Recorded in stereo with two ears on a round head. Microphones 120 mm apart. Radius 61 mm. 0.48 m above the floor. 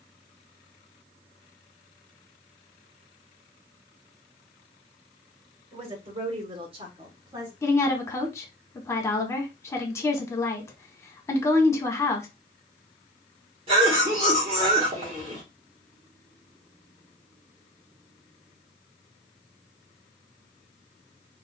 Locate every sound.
5.7 s a woman speaking: 45° right (ahead or behind), 1.5 m; by 7.5 s 25° right (ahead or behind), 1.1 m
7.6 s a woman speaking: 20° left (ahead or behind), 0.9 m
13.7 s a cough: 40° right (ahead or behind), 1.3 m